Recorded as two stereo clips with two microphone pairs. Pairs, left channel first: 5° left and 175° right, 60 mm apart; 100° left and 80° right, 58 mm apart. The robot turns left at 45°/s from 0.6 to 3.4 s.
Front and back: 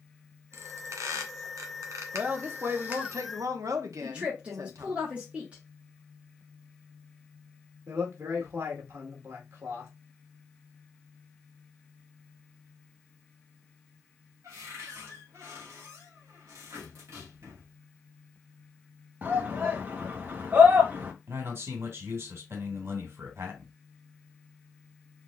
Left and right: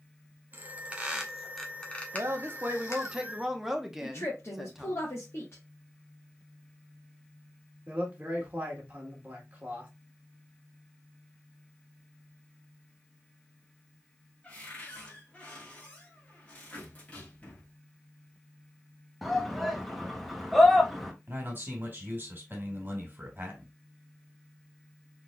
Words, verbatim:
Well, this way we won't take the wrong road again. He tripped and was pulled off his feet. They looked very white upon the black cloth. Oh! And I don't see much use of spending the money for a patent.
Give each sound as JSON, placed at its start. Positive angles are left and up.
{"t": 0.5, "sound": "a squeak", "azimuth_deg": -135, "distance_m": 0.9}
{"t": 2.1, "sound": "a man speaking", "azimuth_deg": -110, "distance_m": 0.9}
{"t": 4.0, "sound": "a woman speaking", "azimuth_deg": 120, "distance_m": 1.3}
{"t": 7.9, "sound": "a man speaking", "azimuth_deg": -140, "distance_m": 1.7}
{"t": 14.4, "sound": "a cupboard door", "azimuth_deg": 160, "distance_m": 1.9}
{"t": 19.2, "sound": "a shout", "azimuth_deg": -170, "distance_m": 1.0}
{"t": 21.3, "sound": "a man speaking", "azimuth_deg": -135, "distance_m": 2.0}